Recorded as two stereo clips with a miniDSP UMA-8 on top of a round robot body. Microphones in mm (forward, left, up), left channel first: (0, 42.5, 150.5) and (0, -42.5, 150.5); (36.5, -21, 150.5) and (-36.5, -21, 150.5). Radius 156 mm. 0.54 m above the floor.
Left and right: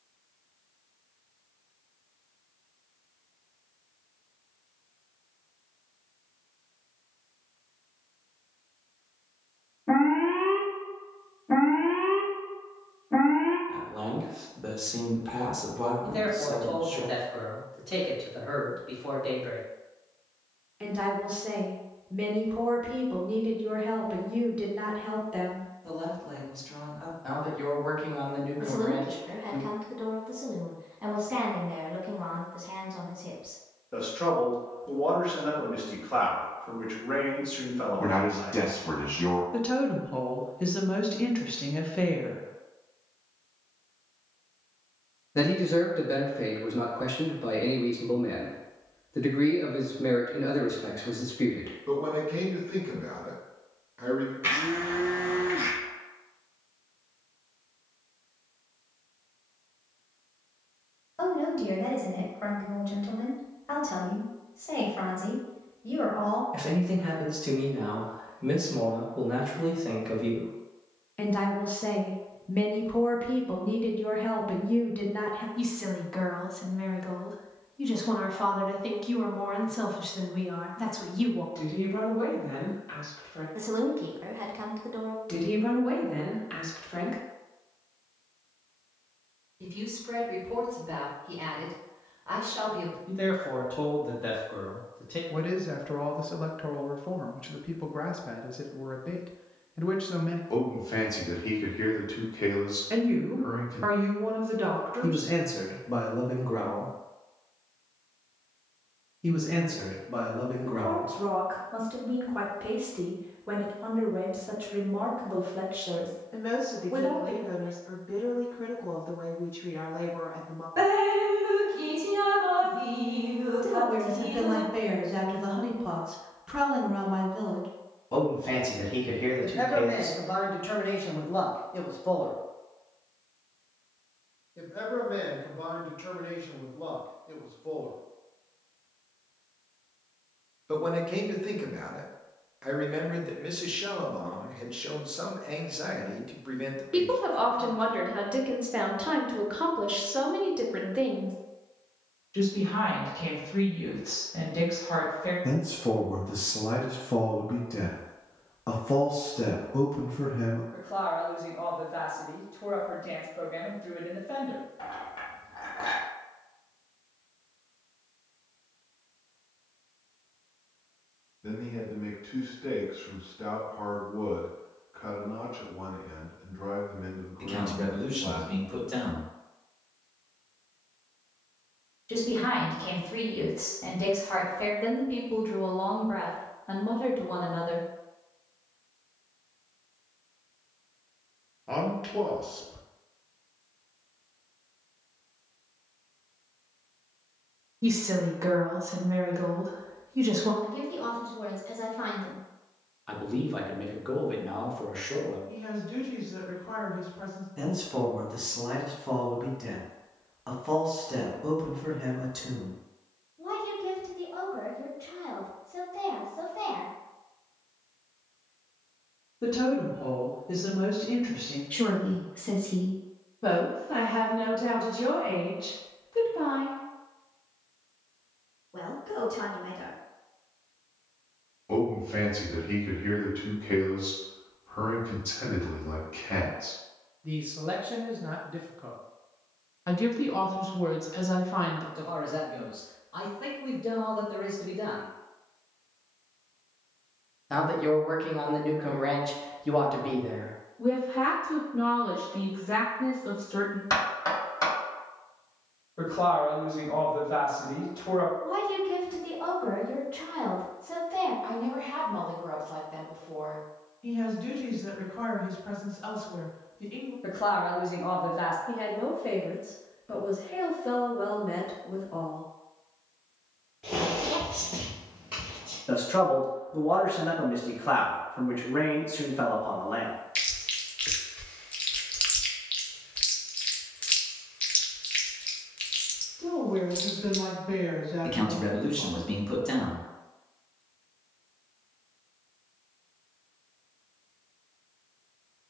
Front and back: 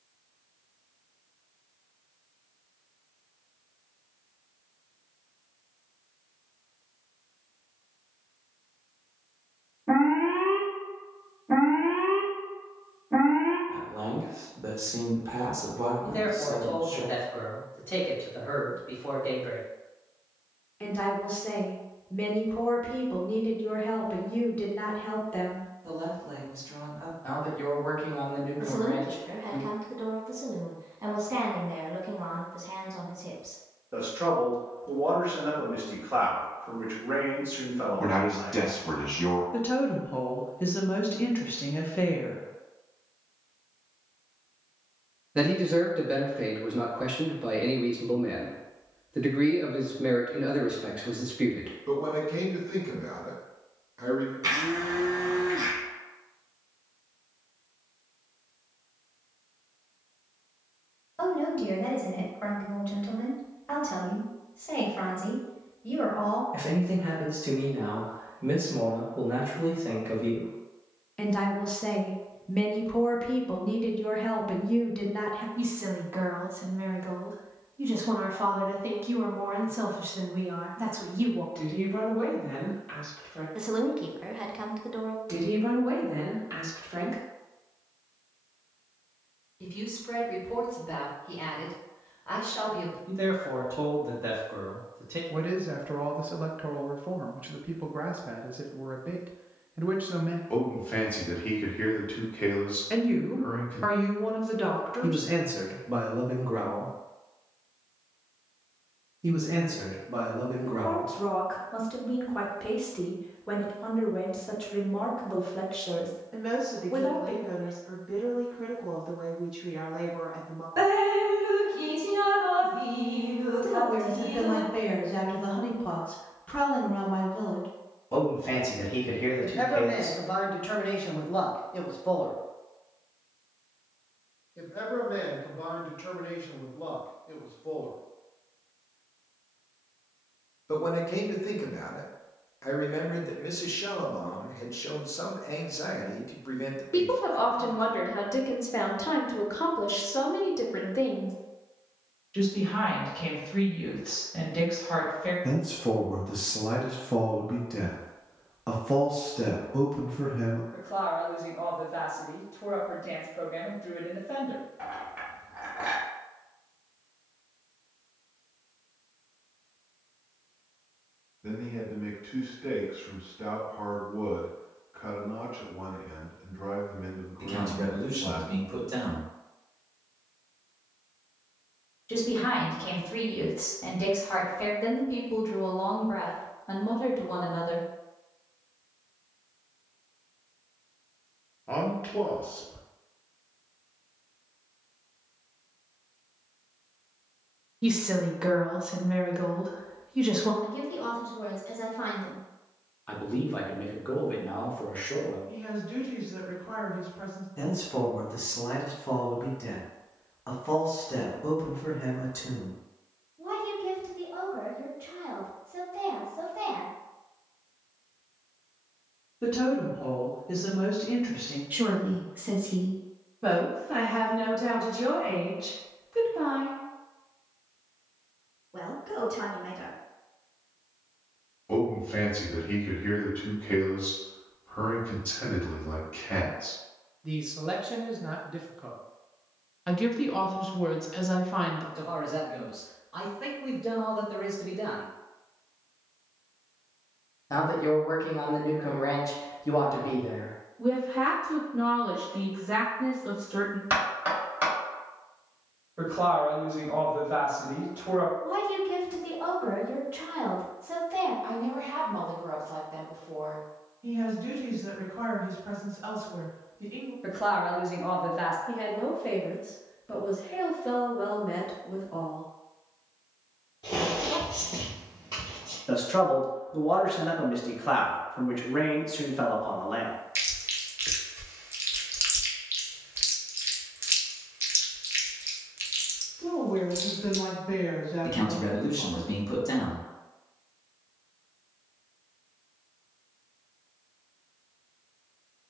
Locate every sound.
9.9 s an alarm: 150° left, 1.6 m
13.7 s a man speaking: 175° right, 1.1 m
16.0 s a man speaking: 5° left, 1.4 m
20.8 s a woman speaking: 35° right, 0.9 m
25.8 s a woman speaking: 175° left, 1.5 m
27.2 s a man speaking: 5° left, 1.3 m
28.6 s a woman speaking: 160° right, 1.6 m
33.9 s a man speaking: 160° left, 1.3 m
38.0 s a man speaking: 90° left, 0.9 m
39.5 s a woman speaking: 30° left, 0.6 m
45.4 s a man speaking: 115° left, 1.0 m
51.9 s a man speaking: 150° right, 1.2 m
54.4 s a blender: 155° right, 1.2 m
61.2 s a woman speaking: 55° left, 1.4 m
66.5 s a man speaking: 160° right, 1.1 m
71.2 s a woman speaking: 60° left, 0.6 m
75.6 s a woman speaking: 170° left, 0.8 m
81.5 s a woman speaking: 65° left, 1.4 m
83.5 s a woman speaking: 110° right, 0.7 m
85.3 s a woman speaking: 165° left, 1.0 m
89.6 s a woman speaking: 55° right, 1.0 m
93.1 s a man speaking: 150° left, 0.9 m
95.3 s a man speaking: 155° left, 0.6 m
100.5 s a man speaking: 65° left, 0.9 m
102.9 s a woman speaking: 90° right, 0.9 m
105.0 s a man speaking: 125° left, 0.8 m
109.2 s a man speaking: 175° right, 0.8 m
110.7 s a woman speaking: 60° right, 0.9 m
116.3 s a woman speaking: 110° left, 0.9 m
120.8 s dripping: 145° right, 0.7 m
123.6 s a woman speaking: 25° right, 0.9 m
128.1 s a man speaking: 50° left, 1.4 m
129.4 s a man speaking: 55° left, 0.8 m
134.6 s a man speaking: 45° left, 1.0 m
140.7 s a man speaking: 15° right, 0.7 m
146.9 s a woman speaking: 20° right, 0.7 m
152.3 s a woman speaking: 75° left, 1.3 m
155.4 s a man speaking: 85° left, 0.7 m
160.7 s a woman speaking: 35° left, 1.1 m
164.8 s a clink: 110° left, 1.0 m
171.4 s a man speaking: 125° left, 1.7 m
177.4 s a man speaking: 170° right, 1.1 m
182.1 s a woman speaking: 45° left, 1.2 m
184.8 s a woman speaking: 30° left, 0.8 m
191.7 s a man speaking: straight ahead, 0.9 m
197.8 s a woman speaking: 105° right, 0.7 m
200.6 s a woman speaking: 40° left, 1.0 m
203.1 s a man speaking: 15° left, 0.8 m
205.5 s a woman speaking: 120° left, 1.5 m
207.6 s a man speaking: 10° right, 1.2 m
213.4 s a woman speaking: 125° left, 1.6 m
219.4 s a woman speaking: 70° left, 1.0 m
221.7 s a woman speaking: 145° left, 1.0 m
223.4 s a woman speaking: 105° left, 1.1 m
228.7 s a woman speaking: 115° left, 1.4 m
231.7 s a man speaking: 45° left, 1.4 m
237.2 s a man speaking: 120° right, 0.6 m
239.9 s a woman speaking: 80° left, 0.7 m
241.9 s a man speaking: 100° left, 1.2 m
247.5 s a man speaking: 5° left, 0.9 m
250.8 s a woman speaking: 120° left, 1.2 m
253.9 s knocking: 125° left, 1.5 m
256.0 s a woman speaking: 125° left, 1.4 m
258.4 s a woman speaking: 145° left, 1.4 m
261.4 s a woman speaking: 160° right, 1.4 m
264.0 s a woman speaking: 165° left, 1.4 m
267.2 s a woman speaking: 95° left, 0.9 m
268.7 s a woman speaking: 60° left, 0.8 m
273.8 s footsteps: straight ahead, 0.5 m; by 275.8 s 160° right, 1.2 m
275.9 s a man speaking: 80° left, 0.9 m
280.4 s chewing: 155° left, 0.6 m
286.4 s a woman speaking: 25° left, 1.2 m
288.2 s a man speaking: 10° left, 0.9 m